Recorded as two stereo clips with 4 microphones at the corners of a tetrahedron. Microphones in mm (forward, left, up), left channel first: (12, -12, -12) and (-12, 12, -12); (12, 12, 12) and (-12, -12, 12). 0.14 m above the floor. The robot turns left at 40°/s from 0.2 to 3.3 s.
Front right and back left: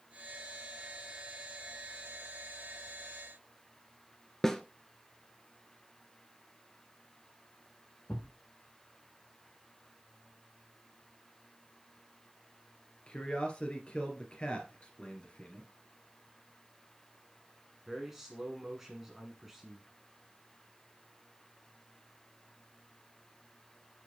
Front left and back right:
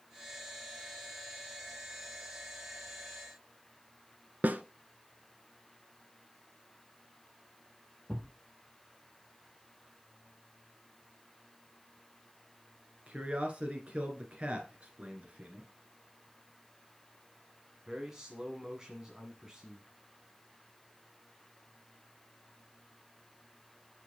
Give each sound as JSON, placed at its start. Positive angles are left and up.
{"t": 4.4, "sound": "a snare drum", "azimuth_deg": -120, "distance_m": 0.6}
{"t": 8.1, "sound": "a thud", "azimuth_deg": -60, "distance_m": 1.9}
{"t": 13.1, "sound": "a man speaking", "azimuth_deg": -90, "distance_m": 1.8}
{"t": 17.9, "sound": "a man speaking", "azimuth_deg": -165, "distance_m": 1.3}